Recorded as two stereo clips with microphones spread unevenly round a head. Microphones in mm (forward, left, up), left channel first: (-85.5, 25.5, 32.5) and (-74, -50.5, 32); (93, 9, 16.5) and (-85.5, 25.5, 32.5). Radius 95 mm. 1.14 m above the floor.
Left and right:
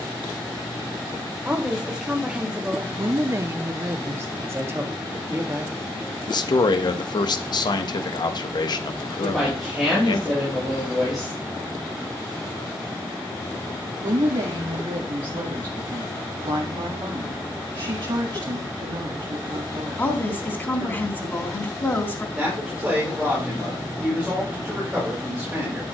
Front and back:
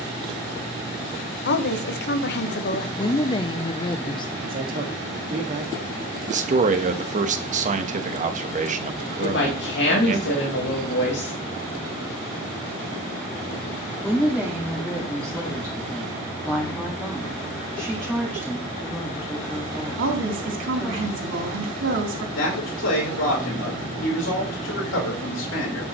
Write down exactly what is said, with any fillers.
All this is comprehensible. The story of the first scientific observation of the moon. If I can, you said it in a little voice. When the day had read these letters to him, line by line, she charged him to go to her. All this is comprehensible and flows from that which plagued Robin. He resolved to recover from the Spaniard.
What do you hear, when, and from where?
1.4 s a woman speaking: straight ahead, 1.2 m
3.0 s a woman speaking: 45° right, 0.6 m
4.4 s a man speaking: 140° right, 2 m
6.3 s a man speaking: 125° left, 1.3 m
9.2 s a woman speaking: 10° left, 3 m
14.0 s a woman speaking: 90° right, 1.9 m
20.0 s a woman speaking: 160° left, 3.5 m
22.4 s a man speaking: straight ahead, 4.5 m